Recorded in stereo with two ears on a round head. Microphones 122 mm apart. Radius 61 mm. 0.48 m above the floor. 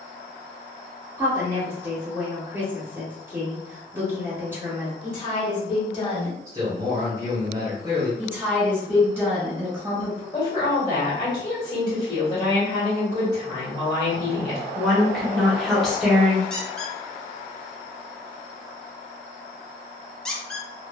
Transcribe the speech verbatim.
Papa never stays away on Christmas, said Kitty, looking up interminably. He tied his big dun. Still more on viewing the matter clearly. He tied his big dun in a clump of... But for all that, I can't seem to feel that I am having a good time while I am eating it. One could not help staring.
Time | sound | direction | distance
1.2 | a woman speaking | 15° right (ahead or behind) | 1.0 m
5.0 | a woman speaking | 40° left (ahead or behind) | 1.7 m
6.5 | a man speaking | 25° right (ahead or behind) | 1.5 m
8.2 | a woman speaking | 15° right (ahead or behind) | 1.2 m
10.3 | a woman speaking | 30° left (ahead or behind) | 1.5 m
14.8 | a woman speaking | centre (ahead or behind) | 1.0 m
16.5 | a squeak | 5° left (ahead or behind) | 0.5 m